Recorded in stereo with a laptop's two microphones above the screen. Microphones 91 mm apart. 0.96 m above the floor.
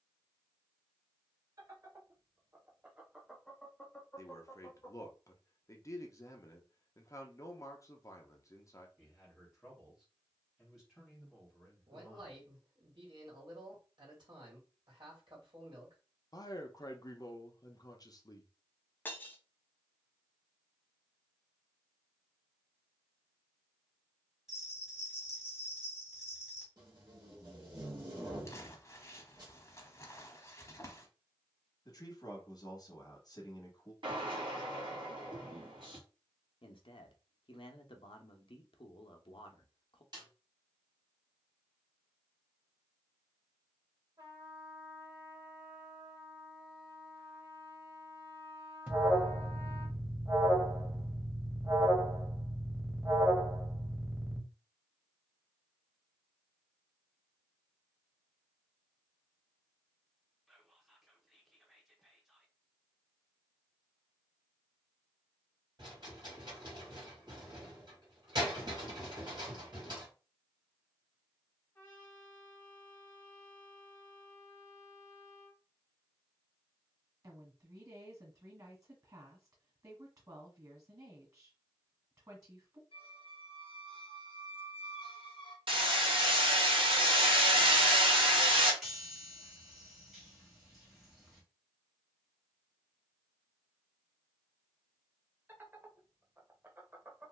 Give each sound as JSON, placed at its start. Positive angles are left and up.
{"t": 1.6, "sound": "laughter", "side_deg": -35, "distance_m": 1.3}
{"t": 4.2, "sound": "a man speaking", "side_deg": 35, "distance_m": 0.6}
{"t": 9.0, "sound": "a man speaking", "side_deg": -5, "distance_m": 1.3}
{"t": 11.9, "sound": "a man speaking", "side_deg": -55, "distance_m": 1.6}
{"t": 16.3, "sound": "a man speaking", "side_deg": 45, "distance_m": 0.6}
{"t": 19.1, "sound": "breaking glass", "side_deg": 20, "distance_m": 0.6}
{"t": 24.5, "sound": "a bell", "side_deg": -5, "distance_m": 1.2}
{"t": 26.8, "sound": "tape being pulled", "side_deg": -50, "distance_m": 1.3}
{"t": 28.4, "sound": "crumpling", "side_deg": 30, "distance_m": 0.8}
{"t": 31.9, "sound": "a man speaking", "side_deg": 40, "distance_m": 1.1}
{"t": 34.0, "sound": "a drill", "side_deg": -60, "distance_m": 1.5}
{"t": 36.6, "sound": "a man speaking", "side_deg": 75, "distance_m": 0.7}
{"t": 40.1, "sound": "a snare drum", "side_deg": -55, "distance_m": 1.5}
{"t": 44.2, "sound": "a trumpet", "side_deg": -55, "distance_m": 1.3}
{"t": 48.9, "sound": "an alarm", "side_deg": -20, "distance_m": 1.2}
{"t": 60.5, "sound": "whispering", "side_deg": 0, "distance_m": 0.7}
{"t": 65.8, "sound": "a rattle", "side_deg": -55, "distance_m": 1.6}
{"t": 71.8, "sound": "a trumpet", "side_deg": 20, "distance_m": 1.4}
{"t": 77.2, "sound": "a woman speaking", "side_deg": -40, "distance_m": 1.5}
{"t": 82.9, "sound": "a squeak", "side_deg": 70, "distance_m": 0.7}
{"t": 85.7, "sound": "hammering", "side_deg": -70, "distance_m": 1.1}
{"t": 88.8, "sound": "a chime", "side_deg": 0, "distance_m": 1.1}
{"t": 95.5, "sound": "laughter", "side_deg": -20, "distance_m": 1.0}